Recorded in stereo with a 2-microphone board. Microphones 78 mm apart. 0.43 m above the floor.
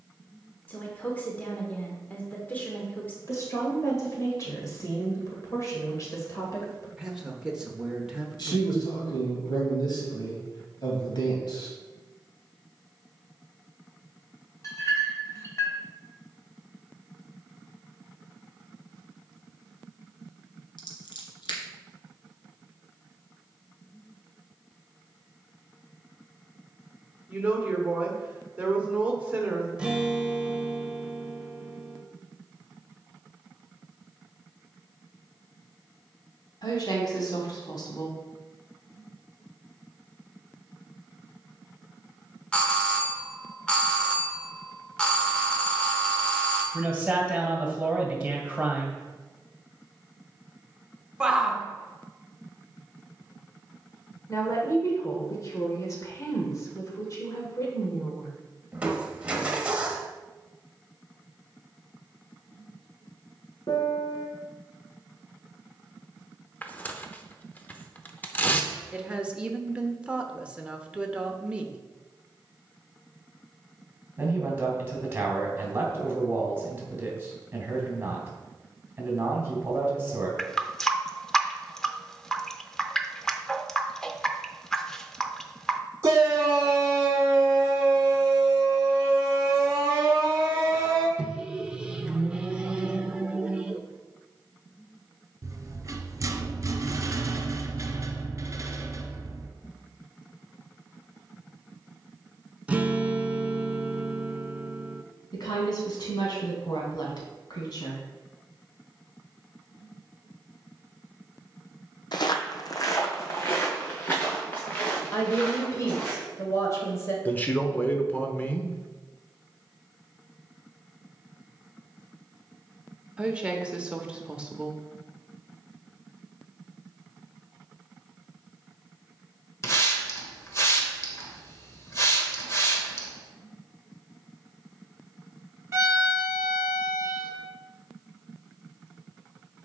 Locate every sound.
0.7 s a woman speaking: 20° left (ahead or behind), 1.1 m
3.3 s a woman speaking: 45° left (ahead or behind), 2 m
7.0 s a man speaking: 10° right (ahead or behind), 0.9 m
8.4 s a man speaking: 65° left (ahead or behind), 2.5 m
14.6 s a clink: 45° left (ahead or behind), 2 m
20.8 s scissors: 85° left, 1.9 m
27.3 s a woman speaking: 20° right (ahead or behind), 1.5 m
29.8 s a guitar: 15° right (ahead or behind), 0.8 m
36.6 s a woman speaking: 60° left (ahead or behind), 2.5 m
42.5 s a doorbell: 10° left (ahead or behind), 1.3 m
46.7 s a man speaking: 10° right (ahead or behind), 1.7 m
51.2 s a shout: 10° right (ahead or behind), 0.9 m
54.3 s a woman speaking: 45° left (ahead or behind), 1.7 m
58.7 s crushing: 15° right (ahead or behind), 1.2 m
63.7 s a piano: 65° left (ahead or behind), 1.7 m
66.6 s tearing paper: 20° left (ahead or behind), 0.7 m
68.9 s a woman speaking: 15° right (ahead or behind), 0.9 m
74.2 s a man speaking: 30° right (ahead or behind), 2.5 m
80.4 s a running tap: 5° left (ahead or behind), 0.6 m
86.0 s a shout: 25° right (ahead or behind), 1.1 m
91.2 s a microwave: 15° right (ahead or behind), 0.5 m
95.4 s a rattle: 40° right (ahead or behind), 1.1 m
102.7 s a guitar: 20° right (ahead or behind), 0.6 m
105.3 s a woman speaking: 60° left (ahead or behind), 3 m
112.1 s footsteps: 65° left (ahead or behind), 0.8 m; by 116.1 s 15° left (ahead or behind), 4 m
115.1 s a woman speaking: 40° left (ahead or behind), 2 m
117.2 s a man speaking: 25° left (ahead or behind), 0.8 m
123.2 s a woman speaking: 15° right (ahead or behind), 0.9 m
129.6 s a hiss: 40° left (ahead or behind), 1.3 m
135.7 s a violin: 40° right (ahead or behind), 1.3 m